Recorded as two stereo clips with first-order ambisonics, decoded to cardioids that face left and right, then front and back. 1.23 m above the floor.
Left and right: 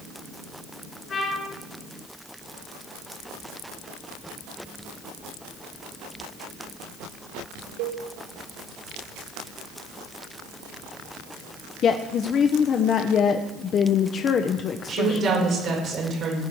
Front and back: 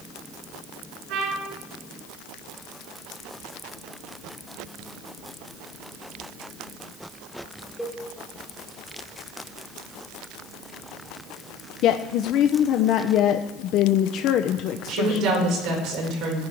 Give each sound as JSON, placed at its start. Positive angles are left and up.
{"t": 1.1, "sound": "a trumpet", "azimuth_deg": 155, "distance_m": 4.0}
{"t": 7.8, "sound": "a cowbell", "azimuth_deg": -90, "distance_m": 1.8}
{"t": 11.8, "sound": "a woman speaking", "azimuth_deg": 35, "distance_m": 0.6}
{"t": 14.9, "sound": "a woman speaking", "azimuth_deg": -145, "distance_m": 5.0}